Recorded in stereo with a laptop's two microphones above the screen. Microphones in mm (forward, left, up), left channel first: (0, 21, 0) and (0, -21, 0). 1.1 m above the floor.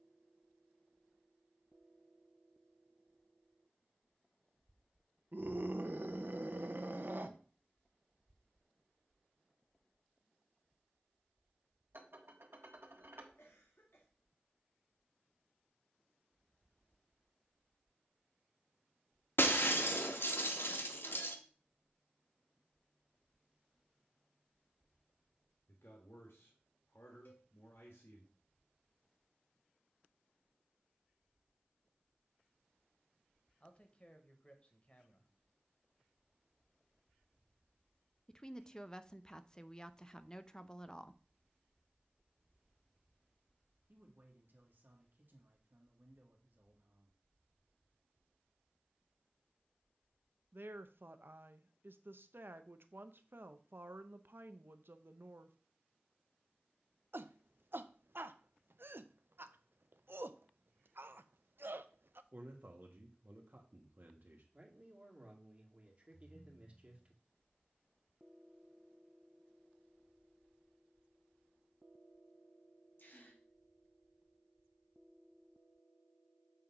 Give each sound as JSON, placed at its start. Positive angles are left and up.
{"t": 5.3, "sound": "a scream", "side_deg": -55, "distance_m": 1.0}
{"t": 11.9, "sound": "dishes clattering", "side_deg": -70, "distance_m": 1.3}
{"t": 13.4, "sound": "a cough", "side_deg": 80, "distance_m": 1.7}
{"t": 19.4, "sound": "breaking glass", "side_deg": 70, "distance_m": 0.9}
{"t": 25.7, "sound": "a man speaking", "side_deg": 85, "distance_m": 1.5}
{"t": 27.2, "sound": "a cowbell", "side_deg": 60, "distance_m": 2.0}
{"t": 33.6, "sound": "a man speaking", "side_deg": 30, "distance_m": 1.0}
{"t": 38.3, "sound": "a woman speaking", "side_deg": 20, "distance_m": 0.7}
{"t": 43.9, "sound": "a man speaking", "side_deg": -55, "distance_m": 1.7}
{"t": 50.5, "sound": "a woman speaking", "side_deg": -65, "distance_m": 0.6}
{"t": 57.1, "sound": "a shout", "side_deg": -65, "distance_m": 0.6}
{"t": 62.3, "sound": "a man speaking", "side_deg": -50, "distance_m": 1.3}
{"t": 64.5, "sound": "a man speaking", "side_deg": -30, "distance_m": 2.0}
{"t": 66.1, "sound": "a ringtone", "side_deg": 80, "distance_m": 3.0}
{"t": 73.0, "sound": "a gasp", "side_deg": 55, "distance_m": 1.9}